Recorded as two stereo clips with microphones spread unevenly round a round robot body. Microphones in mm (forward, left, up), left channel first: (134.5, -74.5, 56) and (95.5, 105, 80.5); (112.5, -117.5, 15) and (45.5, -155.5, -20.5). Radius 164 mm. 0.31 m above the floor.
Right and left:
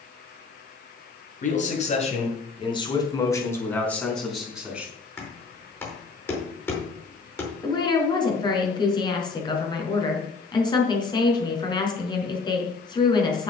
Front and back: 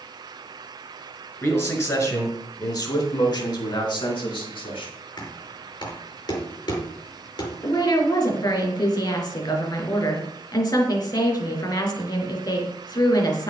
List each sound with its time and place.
1.4 s a man speaking: 35° right, 5 m; by 4.9 s 20° left, 4.5 m
5.2 s knocking: straight ahead, 5.5 m
7.6 s a woman speaking: 15° right, 4.5 m